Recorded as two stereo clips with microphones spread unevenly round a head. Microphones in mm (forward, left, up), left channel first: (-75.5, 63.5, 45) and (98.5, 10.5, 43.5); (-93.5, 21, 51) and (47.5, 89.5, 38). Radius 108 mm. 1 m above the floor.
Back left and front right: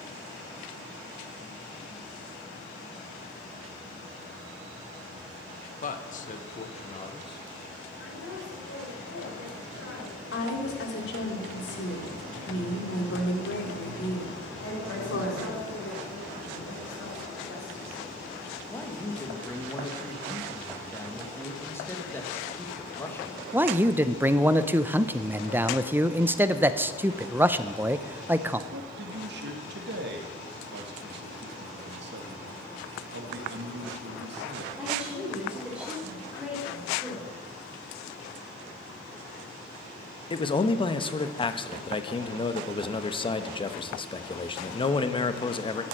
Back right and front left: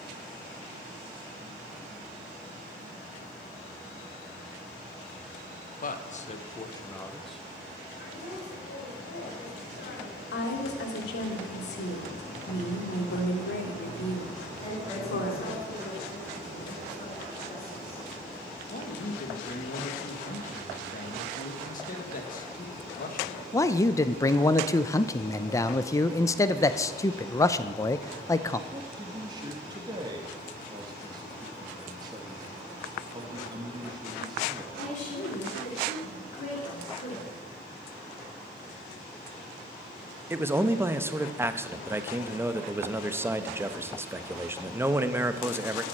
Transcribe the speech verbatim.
But, said Fortunatus, eyes as a gem concealed, me when burning ray revealed, and for a time. Why you didn't bring one or two hunting men down with you instead of that stupid Russian boy like Con? It was only by a sort of accident that I came to know that there was another side to Jefferson's speculation that no one in Mariposa ever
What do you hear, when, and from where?
5.8 s a man speaking: 165° right, 1.3 m; by 7.4 s 105° left, 1.1 m
8.0 s a woman speaking: 165° right, 5 m
10.3 s a woman speaking: 160° right, 2.5 m
14.6 s a woman speaking: 155° left, 8 m
18.7 s a man speaking: 120° right, 1.6 m
23.5 s a man speaking: 90° right, 0.5 m
28.7 s a man speaking: 40° right, 1.7 m
34.8 s a woman speaking: 100° right, 3 m
40.3 s a man speaking: 100° left, 1.0 m